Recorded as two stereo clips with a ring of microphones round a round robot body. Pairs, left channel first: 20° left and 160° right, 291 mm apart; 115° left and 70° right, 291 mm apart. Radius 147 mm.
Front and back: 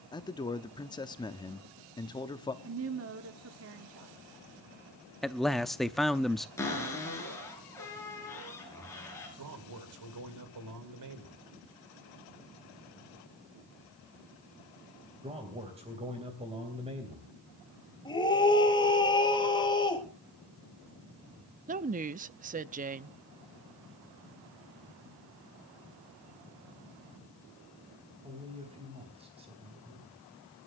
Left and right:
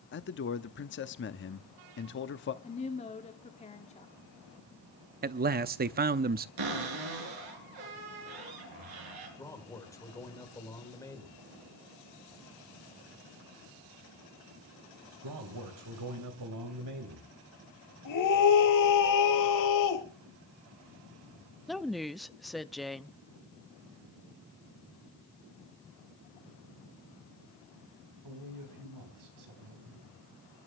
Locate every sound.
0.1 s a man speaking: 90° left, 0.8 m
2.6 s a woman speaking: 175° left, 1.4 m
5.2 s a man speaking: 65° right, 0.6 m
6.6 s a cupboard door: 60° right, 7 m
9.4 s a man speaking: 170° right, 3 m
15.2 s a man speaking: 90° right, 3 m
18.1 s a scream: 95° left, 3.5 m
21.7 s a woman speaking: 160° right, 0.6 m
28.2 s a man speaking: 85° right, 5.5 m